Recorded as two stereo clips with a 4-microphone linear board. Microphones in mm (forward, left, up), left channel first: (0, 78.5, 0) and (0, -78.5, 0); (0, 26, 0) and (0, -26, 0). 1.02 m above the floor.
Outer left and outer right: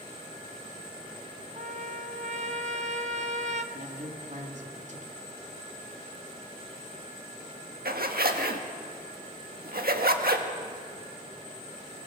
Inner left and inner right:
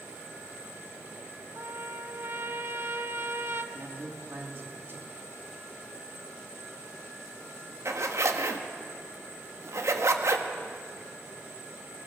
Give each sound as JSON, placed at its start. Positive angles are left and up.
{"t": 1.6, "sound": "a trumpet", "side_deg": -45, "distance_m": 0.8}
{"t": 3.7, "sound": "a man speaking", "side_deg": -50, "distance_m": 2.5}
{"t": 7.8, "sound": "a zipper", "side_deg": -70, "distance_m": 1.5}